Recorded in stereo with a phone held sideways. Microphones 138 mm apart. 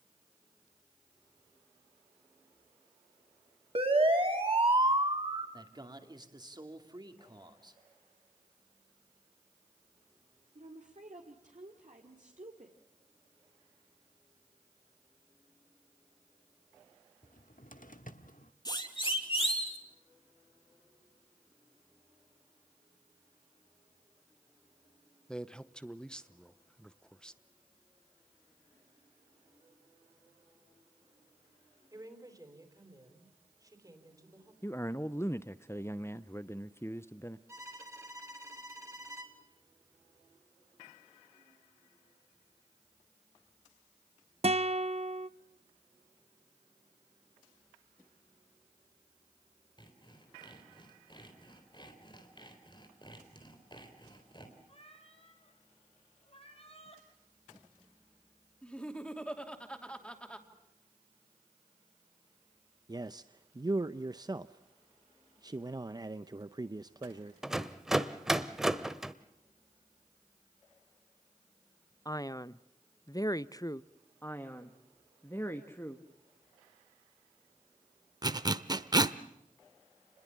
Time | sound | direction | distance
3.8 | a siren | 40° right (ahead or behind) | 3 m
5.5 | a man speaking | 30° right (ahead or behind) | 2.5 m
10.6 | a woman speaking | 60° right (ahead or behind) | 2.5 m
17.2 | a cupboard door | 70° left (ahead or behind) | 1.2 m
18.6 | a siren | 30° left (ahead or behind) | 2.5 m
25.3 | a man speaking | 5° left (ahead or behind) | 0.8 m
31.9 | a woman speaking | 25° right (ahead or behind) | 4 m
34.6 | a man speaking | 20° left (ahead or behind) | 0.6 m
37.5 | a violin | 20° right (ahead or behind) | 3.5 m
44.4 | a guitar | 45° right (ahead or behind) | 0.7 m
49.8 | sawing | 35° left (ahead or behind) | 4 m
54.7 | a cat meowing | 45° left (ahead or behind) | 2.5 m
58.6 | laughter | 10° left (ahead or behind) | 3 m
62.9 | a man speaking | 30° right (ahead or behind) | 0.6 m
67.4 | a rattle | 5° right (ahead or behind) | 0.9 m
72.0 | a man speaking | 25° left (ahead or behind) | 0.6 m
74.2 | a man speaking | 20° left (ahead or behind) | 1.4 m
78.2 | a zipper | 30° right (ahead or behind) | 0.8 m